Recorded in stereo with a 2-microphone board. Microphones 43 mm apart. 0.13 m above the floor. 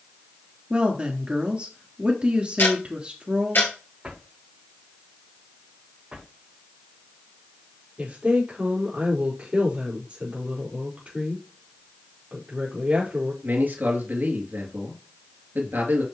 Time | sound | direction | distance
0.7 | a woman speaking | 30° right (ahead or behind) | 1.4 m
2.6 | ticking | 60° left (ahead or behind) | 2 m
4.0 | a drawer | 20° right (ahead or behind) | 5.5 m
8.0 | a woman speaking | 30° right (ahead or behind) | 5 m
13.4 | a man speaking | 50° right (ahead or behind) | 3 m